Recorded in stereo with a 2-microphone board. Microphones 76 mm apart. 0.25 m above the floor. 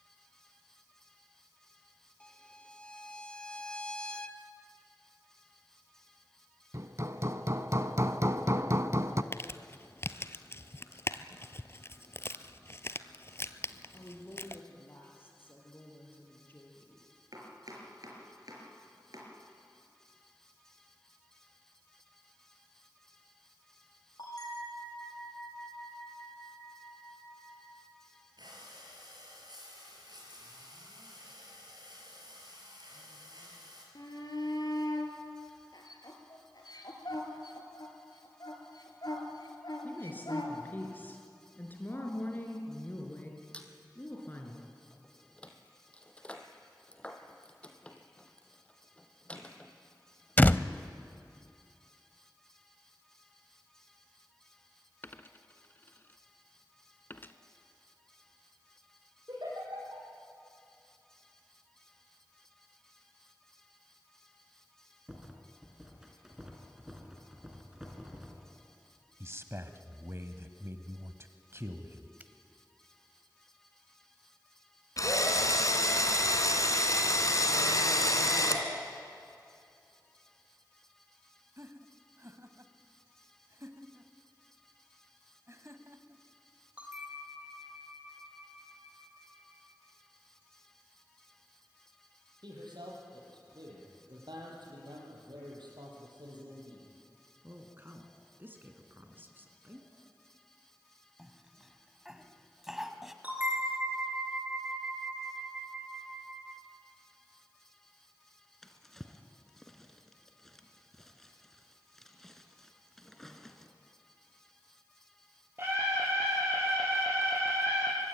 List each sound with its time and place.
2.2 s a violin: 15° left (ahead or behind), 1.1 m
6.7 s hammering: 40° right (ahead or behind), 0.9 m
9.3 s crumpling: 35° left (ahead or behind), 0.8 m
13.9 s a woman speaking: 30° left (ahead or behind), 6 m
17.3 s chopping: 55° right (ahead or behind), 5 m
24.2 s a bell: 55° left (ahead or behind), 7 m
28.4 s breathing: 70° right (ahead or behind), 5.5 m
34.0 s a shout: 60° left (ahead or behind), 4.5 m
39.8 s a woman speaking: 25° left (ahead or behind), 4 m
43.5 s a squeak: 15° left (ahead or behind), 2 m
50.4 s a door slam: 25° left (ahead or behind), 0.6 m
55.0 s a dropped coin: 30° left (ahead or behind), 1.1 m
59.3 s a giggle: 70° right (ahead or behind), 9.5 m
65.1 s a rattle: 5° right (ahead or behind), 3 m
69.2 s a man speaking: 35° right (ahead or behind), 1.3 m
72.2 s a finger snap: 25° right (ahead or behind), 1.0 m
75.0 s a drill: 50° left (ahead or behind), 2.5 m
81.6 s laughter: 40° right (ahead or behind), 1.6 m
86.8 s a bell: 15° right (ahead or behind), 2.5 m
92.4 s a man speaking: 80° right, 8 m
97.4 s a woman speaking: 30° right (ahead or behind), 3 m
101.2 s a cough: 5° right (ahead or behind), 2.0 m
103.2 s a bell: 25° right (ahead or behind), 3.5 m
108.6 s a drawer: 5° left (ahead or behind), 2.0 m
115.6 s a scream: 35° right (ahead or behind), 5.5 m